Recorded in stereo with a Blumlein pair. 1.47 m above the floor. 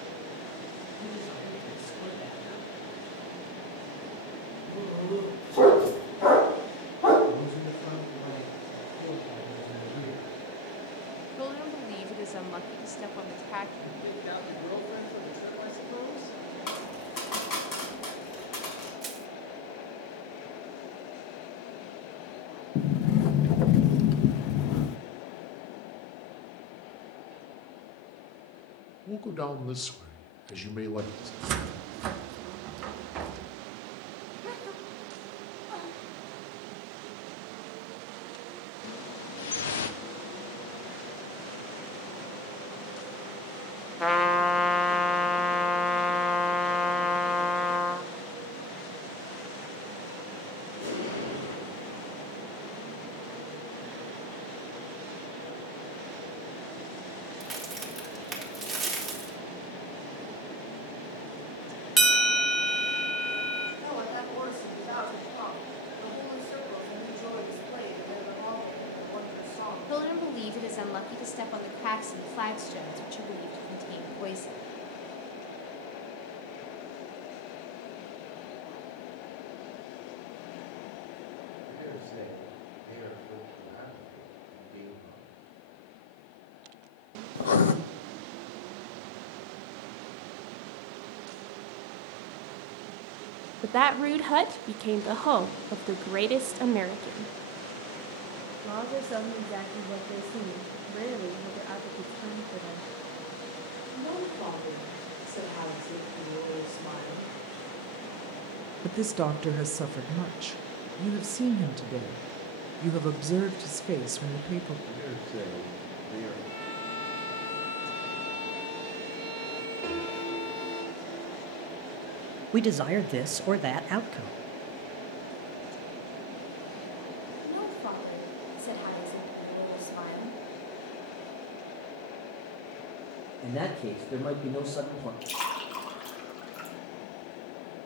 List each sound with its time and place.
1.0 s a man speaking: 40° left, 4 m
4.7 s a dog barking: 40° left, 4 m
7.3 s a man speaking: 65° left, 5.5 m
11.4 s a woman speaking: 25° left, 0.9 m
13.8 s a woman speaking: 60° left, 1.2 m
16.7 s a dropped coin: 35° left, 4.5 m
19.0 s crushing: 20° right, 1.2 m
22.8 s a sliding door: 40° left, 0.5 m
29.1 s a man speaking: 20° left, 1.4 m
31.4 s a cupboard door: 35° right, 0.8 m
34.4 s a gasp: 35° right, 1.3 m
39.4 s dripping: 65° left, 0.7 m
44.0 s a trumpet: 10° left, 0.7 m
50.8 s an explosion: 55° left, 5.5 m
57.4 s a crack: 10° right, 3 m
62.0 s a bell: 10° right, 1.7 m
63.8 s a woman speaking: 65° left, 5.5 m
69.9 s a woman speaking: 45° left, 1.2 m
81.7 s a man speaking: 65° left, 3.5 m
87.3 s writing: 65° left, 0.6 m
93.6 s a woman speaking: 40° right, 0.5 m
98.6 s a woman speaking: 30° right, 0.9 m
103.9 s a woman speaking: 55° left, 5 m
108.8 s a woman speaking: 30° right, 0.6 m
114.9 s a man speaking: 10° right, 1.3 m
116.4 s a violin: 60° left, 4 m
119.8 s a piano: 25° right, 1.6 m
122.5 s a man speaking: 40° right, 0.5 m
127.4 s a woman speaking: 65° left, 1.0 m
133.4 s a man speaking: 25° left, 1.4 m
135.2 s a splash: 30° left, 1.8 m